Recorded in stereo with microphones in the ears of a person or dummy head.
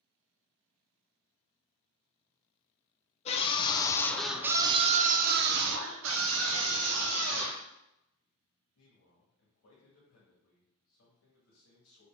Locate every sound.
3.2 s a scream: 30° left (ahead or behind), 0.9 m; by 7.6 s 75° right (ahead or behind), 1.6 m
8.8 s a man speaking: 85° left, 1.9 m